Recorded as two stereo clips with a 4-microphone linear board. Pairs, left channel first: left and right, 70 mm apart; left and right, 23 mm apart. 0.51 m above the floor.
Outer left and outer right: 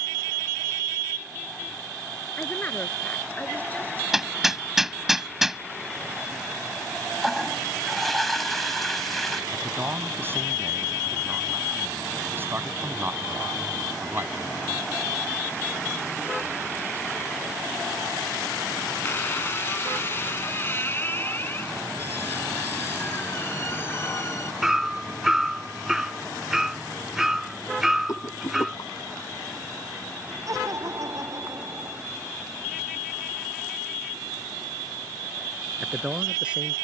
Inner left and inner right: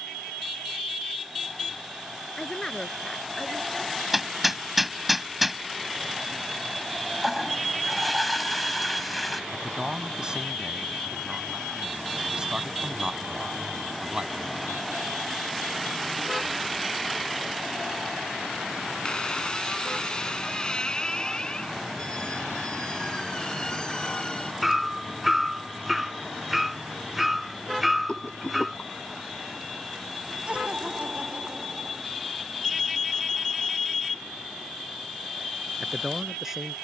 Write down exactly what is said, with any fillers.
As a matter of fact, I was just... At the dawn of the same day, John Lafayette started from Notre-Dame for London. At the dawn of the same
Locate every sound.
2.4 s a woman speaking: 25° left (ahead or behind)
4.1 s hammering: 5° right (ahead or behind)
7.2 s a toilet flushing: centre (ahead or behind)
9.5 s a man speaking: 30° right (ahead or behind)
19.1 s a squeak: 35° left (ahead or behind)
24.6 s hammering: 5° right (ahead or behind)
28.1 s a rattle: 50° left (ahead or behind)
30.5 s laughter: 50° right (ahead or behind)
35.8 s a man speaking: 15° right (ahead or behind)